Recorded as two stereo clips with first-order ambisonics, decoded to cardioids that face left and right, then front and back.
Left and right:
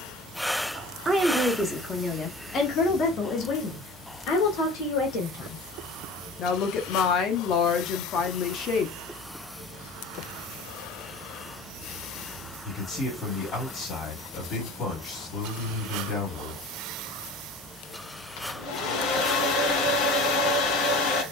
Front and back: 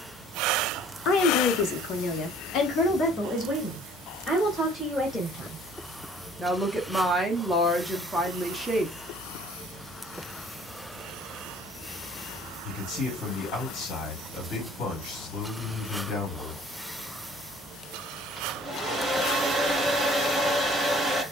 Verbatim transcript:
I am very busy, Cornelia, and Colonel Bethel is waiting. I will talk to you at dinner time. Now look at mine, large and finely shaped. You can see it from the outside, a big bunch slowly moving downward.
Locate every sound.
1.1 s a woman speaking: 15° right, 1.0 m; by 5.6 s 80° left, 2 m
6.4 s a woman speaking: 90° left, 0.7 m
12.7 s a man speaking: 40° left, 2 m
18.4 s a hair dryer: 100° left, 1.5 m